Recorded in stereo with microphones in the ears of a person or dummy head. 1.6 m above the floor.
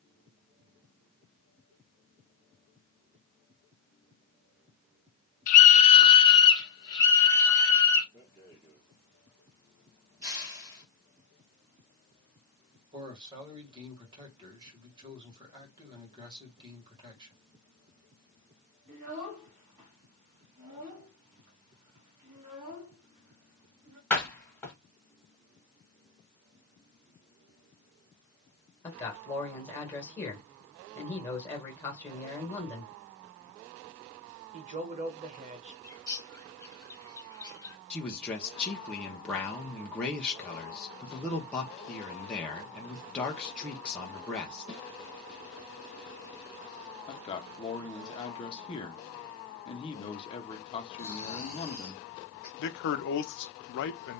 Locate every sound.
5.5 s a scream: 45° left (ahead or behind), 0.6 m; by 8.0 s 15° left (ahead or behind), 2 m
8.1 s a rattle: 15° right (ahead or behind), 1.6 m
12.9 s a man speaking: 25° right (ahead or behind), 1.6 m
18.9 s a child speaking: 10° right (ahead or behind), 1.1 m
24.1 s a door slam: 5° left (ahead or behind), 0.9 m
28.8 s a man speaking: 10° left (ahead or behind), 1.8 m
34.5 s a man speaking: 40° right (ahead or behind), 0.9 m
35.8 s a bird: 20° left (ahead or behind), 0.7 m
37.9 s a man speaking: 10° left (ahead or behind), 0.8 m
44.7 s a snare drum: 40° right (ahead or behind), 2 m
47.1 s a man speaking: 30° left (ahead or behind), 1.1 m
51.0 s snoring: 50° left (ahead or behind), 0.7 m
52.6 s a man speaking: 65° left (ahead or behind), 0.6 m